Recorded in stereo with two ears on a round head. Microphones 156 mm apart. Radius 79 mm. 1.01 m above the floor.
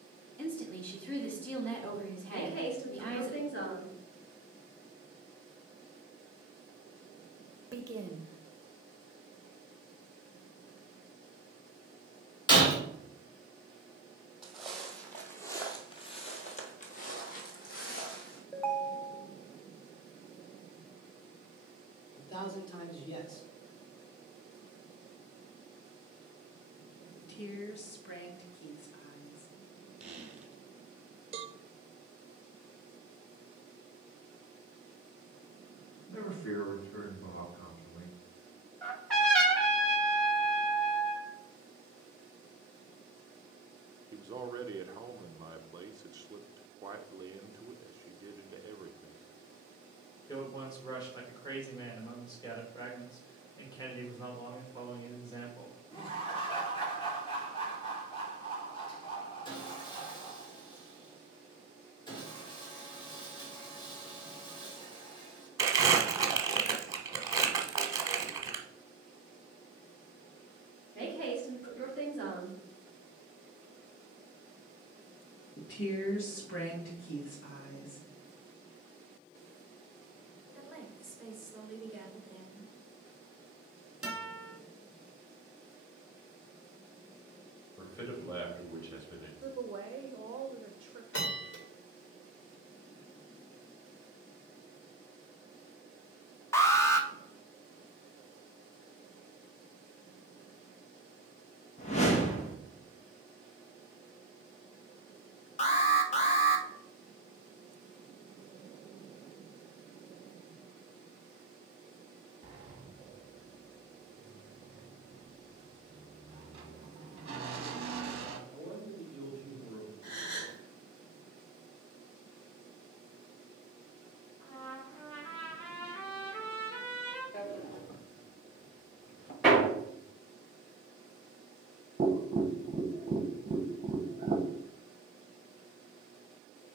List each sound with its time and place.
0.4 s a woman speaking: 10° left (ahead or behind), 1.9 m
2.3 s a woman speaking: 55° left (ahead or behind), 2 m
7.7 s a woman speaking: 20° right (ahead or behind), 1.1 m
12.5 s breaking glass: 30° left (ahead or behind), 4 m
14.4 s footsteps: 5° right (ahead or behind), 1.6 m; by 18.4 s 55° left (ahead or behind), 2 m
18.5 s a ringtone: 10° left (ahead or behind), 0.6 m
22.1 s a man speaking: 25° left (ahead or behind), 2.5 m
27.2 s a woman speaking: 70° left (ahead or behind), 1.3 m
30.0 s a squeak: 5° right (ahead or behind), 3.5 m
31.3 s a cowbell: 35° right (ahead or behind), 0.6 m
36.1 s a man speaking: 70° left (ahead or behind), 2.0 m
38.8 s a trumpet: 5° left (ahead or behind), 1.5 m
44.1 s a man speaking: 20° right (ahead or behind), 0.6 m
50.3 s a man speaking: 25° left (ahead or behind), 2.5 m
55.9 s laughter: 35° left (ahead or behind), 2.5 m
59.5 s sawing: 30° left (ahead or behind), 2.5 m
65.6 s crumpling: 20° right (ahead or behind), 1.1 m
71.0 s a woman speaking: 10° left (ahead or behind), 2.5 m
75.6 s a woman speaking: 75° left (ahead or behind), 1.6 m
80.5 s a woman speaking: centre (ahead or behind), 3 m
84.0 s a guitar: centre (ahead or behind), 2 m
87.8 s a man speaking: 15° left (ahead or behind), 3 m
89.4 s a woman speaking: 35° right (ahead or behind), 0.7 m
91.1 s a bell: 75° left (ahead or behind), 2 m
96.5 s an alarm: 15° left (ahead or behind), 0.8 m
101.8 s a whoosh: 40° left (ahead or behind), 1.2 m
105.6 s an alarm: 40° left (ahead or behind), 0.9 m
112.4 s a sliding door: 35° right (ahead or behind), 1.2 m
118.5 s a man speaking: centre (ahead or behind), 3 m
120.0 s a gasp: 20° left (ahead or behind), 3.5 m
124.4 s a trumpet: 35° left (ahead or behind), 3.5 m
127.3 s a drawer: 45° left (ahead or behind), 1.5 m
129.4 s hammering: centre (ahead or behind), 2.5 m
132.0 s tapping: 30° right (ahead or behind), 0.9 m